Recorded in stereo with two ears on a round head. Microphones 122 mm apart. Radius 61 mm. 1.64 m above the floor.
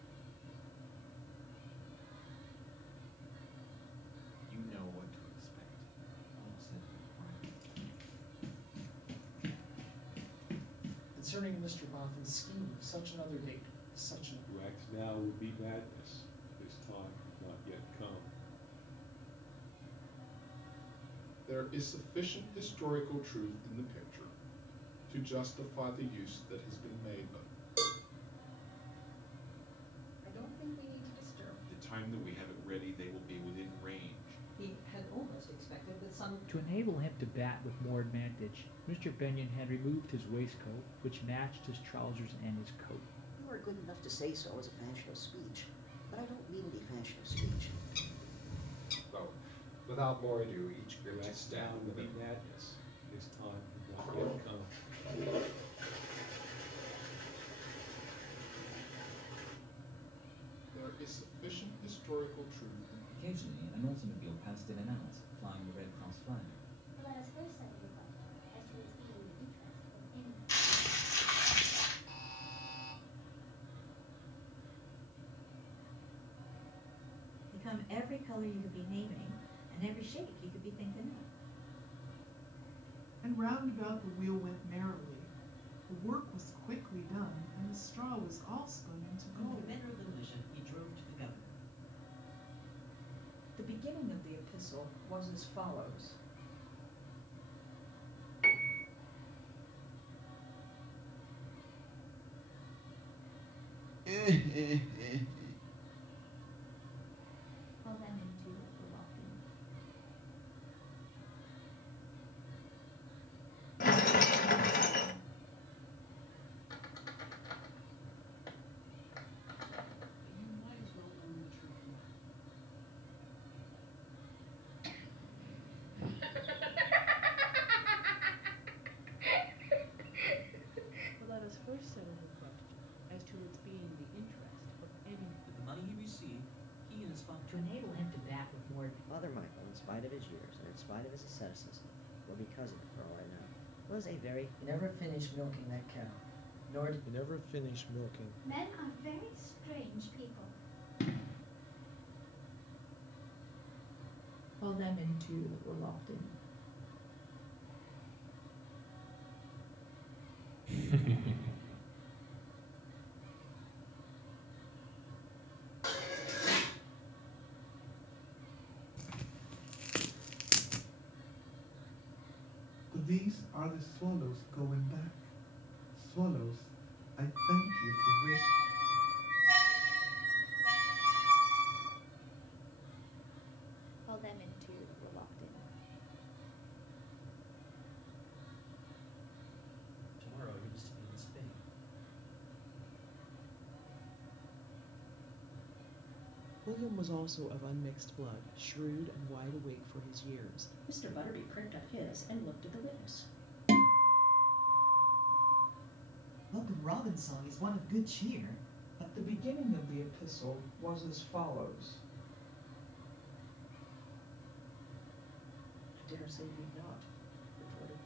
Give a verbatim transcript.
You know what to expect, almost said he quietly. Concerning Mister Boffin's scheme of such another date, such an... To act now would be madness. His time had not yet come. There is sufficient historical truth in the picture to justify the use that has been made of it. I don't think we need to disturb. The time that we have it ready, they will be within range. He had almost expected that some... To enable him to bat with more advantage, Mister Benyon had removed his waistcoat, which matched his trousers and his coat. You are good enough to say so as a fashion of speech, but I don't mean any fashion of speech. So, without more ado, each gripped his staff. Now would be madness. His time had not yet come. There is sufficient historical truth in... Occasionally, an automobile passed in and out, flying the Red Cross flag. Let us first settle the question as to its being in the interest of any country. Become every color you could be naming, and every shape you could be thinking of. And round about the wheel went merrily. The work was quickly done, and the straw was all spun into gold. In the manner of the militia, he drove to the governor. The beginning of the epistle was as follows. I'll run into the walk-in. You might as well own the truth now. But let us first settle the question as to its being the interest of any... With the money he received, he and his father... To enable him to bat with more... Father Michael, in spite of his years and in spite of his asceticism, or because of it for all I know, was a very... He never finished milking that cow. Nor did... He never finished milking... Men are very strange people. All lemon too were locked in. These are the swallows going back. Swallows, I thank you for ring... All lemon too were locked in. Tomorrow he was to be in Spain. William was also of unmixed blood, shrewd and wide awake for his years. Mister Butterby pricked up his and looked at the witness. Welcome Robin's song is one of good cheer. But the beginning of the epistle was as follows. I dare say we'd not, retorted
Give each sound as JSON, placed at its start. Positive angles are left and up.
{"t": 4.5, "sound": "a man speaking", "side_deg": 0, "distance_m": 2.5}
{"t": 7.4, "sound": "running footsteps", "side_deg": 0, "distance_m": 2.0}
{"t": 11.2, "sound": "a man speaking", "side_deg": 20, "distance_m": 4.0}
{"t": 14.5, "sound": "a man speaking", "side_deg": 50, "distance_m": 1.0}
{"t": 21.5, "sound": "a man speaking", "side_deg": 10, "distance_m": 4.5}
{"t": 27.8, "sound": "a cowbell", "side_deg": -20, "distance_m": 2.5}
{"t": 30.2, "sound": "a woman speaking", "side_deg": 20, "distance_m": 6.0}
{"t": 31.7, "sound": "a man speaking", "side_deg": 5, "distance_m": 3.5}
{"t": 34.6, "sound": "a man speaking", "side_deg": 25, "distance_m": 3.5}
{"t": 36.5, "sound": "a man speaking", "side_deg": 65, "distance_m": 0.5}
{"t": 43.4, "sound": "a man speaking", "side_deg": 25, "distance_m": 1.3}
{"t": 47.3, "sound": "a bird", "side_deg": 70, "distance_m": 1.0}
{"t": 49.1, "sound": "a man speaking", "side_deg": 0, "distance_m": 5.5}
{"t": 51.1, "sound": "a man speaking", "side_deg": -55, "distance_m": 1.5}
{"t": 54.0, "sound": "a toilet flushing", "side_deg": 15, "distance_m": 5.5}
{"t": 60.7, "sound": "a man speaking", "side_deg": 30, "distance_m": 3.0}
{"t": 63.1, "sound": "a man speaking", "side_deg": -20, "distance_m": 2.5}
{"t": 67.0, "sound": "a woman speaking", "side_deg": 20, "distance_m": 4.0}
{"t": 70.5, "sound": "crumpling", "side_deg": 25, "distance_m": 1.9}
{"t": 72.1, "sound": "a buzzer", "side_deg": 15, "distance_m": 2.0}
{"t": 77.5, "sound": "a woman speaking", "side_deg": -5, "distance_m": 4.0}
{"t": 83.2, "sound": "a woman speaking", "side_deg": -15, "distance_m": 3.0}
{"t": 89.3, "sound": "a man speaking", "side_deg": 15, "distance_m": 5.0}
{"t": 93.6, "sound": "a woman speaking", "side_deg": -10, "distance_m": 2.0}
{"t": 98.4, "sound": "a piano", "side_deg": 0, "distance_m": 2.5}
{"t": 104.1, "sound": "laughter", "side_deg": -45, "distance_m": 1.0}
{"t": 107.8, "sound": "a woman speaking", "side_deg": 25, "distance_m": 1.9}
{"t": 113.8, "sound": "a rattle", "side_deg": 65, "distance_m": 0.8}
{"t": 116.7, "sound": "a squeak", "side_deg": 30, "distance_m": 1.2}
{"t": 120.2, "sound": "a woman speaking", "side_deg": 40, "distance_m": 2.5}
{"t": 124.8, "sound": "laughter", "side_deg": -70, "distance_m": 1.6}
{"t": 131.2, "sound": "a woman speaking", "side_deg": -60, "distance_m": 1.1}
{"t": 135.5, "sound": "a man speaking", "side_deg": 0, "distance_m": 3.0}
{"t": 137.5, "sound": "a man speaking", "side_deg": 15, "distance_m": 3.0}
{"t": 139.1, "sound": "a man speaking", "side_deg": 55, "distance_m": 0.5}
{"t": 144.6, "sound": "a man speaking", "side_deg": -15, "distance_m": 3.0}
{"t": 147.1, "sound": "a man speaking", "side_deg": 50, "distance_m": 0.6}
{"t": 148.4, "sound": "a woman speaking", "side_deg": 20, "distance_m": 4.5}
{"t": 151.0, "sound": "an explosion", "side_deg": 55, "distance_m": 0.9}
{"t": 154.6, "sound": "a woman speaking", "side_deg": 30, "distance_m": 3.0}
{"t": 160.7, "sound": "laughter", "side_deg": -45, "distance_m": 0.7}
{"t": 165.8, "sound": "dishes clattering", "side_deg": 25, "distance_m": 2.0}
{"t": 169.0, "sound": "tearing paper", "side_deg": 10, "distance_m": 0.6}
{"t": 172.9, "sound": "a man speaking", "side_deg": 5, "distance_m": 3.5}
{"t": 177.4, "sound": "a squeak", "side_deg": -15, "distance_m": 0.9}
{"t": 184.1, "sound": "a woman speaking", "side_deg": 50, "distance_m": 0.9}
{"t": 190.2, "sound": "a man speaking", "side_deg": 0, "distance_m": 6.0}
{"t": 196.7, "sound": "a woman speaking", "side_deg": -35, "distance_m": 0.7}
{"t": 200.9, "sound": "a woman speaking", "side_deg": 30, "distance_m": 3.0}
{"t": 203.7, "sound": "a guitar", "side_deg": -50, "distance_m": 1.1}
{"t": 206.5, "sound": "a man speaking", "side_deg": -40, "distance_m": 3.0}
{"t": 209.1, "sound": "a woman speaking", "side_deg": 10, "distance_m": 3.5}
{"t": 215.9, "sound": "a woman speaking", "side_deg": 20, "distance_m": 4.5}